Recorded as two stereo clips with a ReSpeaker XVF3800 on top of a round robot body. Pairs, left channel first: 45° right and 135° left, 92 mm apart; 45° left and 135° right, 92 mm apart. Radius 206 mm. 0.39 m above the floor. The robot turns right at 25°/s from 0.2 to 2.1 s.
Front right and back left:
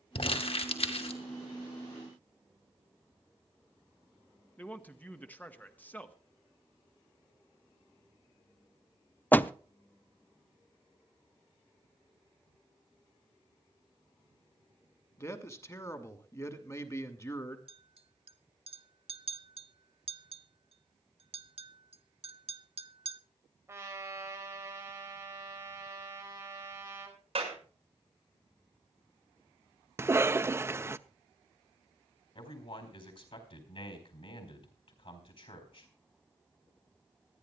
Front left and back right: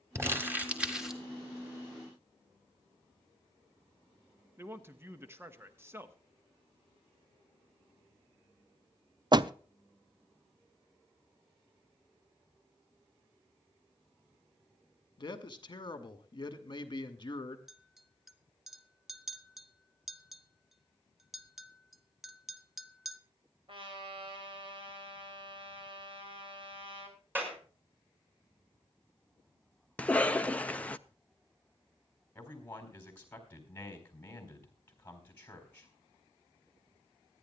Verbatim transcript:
They want to view the treasure itself. Death is terrible, yet it may be endured. Everyone is expected, nay, commanded, to come to church.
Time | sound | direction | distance
0.1 | crumpling | 70° right | 2 m
4.6 | a man speaking | 100° right | 1.3 m
9.3 | a door slam | 110° right | 0.7 m
15.2 | a man speaking | 5° left | 1.9 m
17.7 | a clink | 140° left | 1.0 m
23.7 | a trumpet | 160° right | 4 m
27.4 | a clap | 155° left | 6 m
30.0 | a cough | 105° left | 0.8 m
32.4 | a man speaking | 25° right | 4 m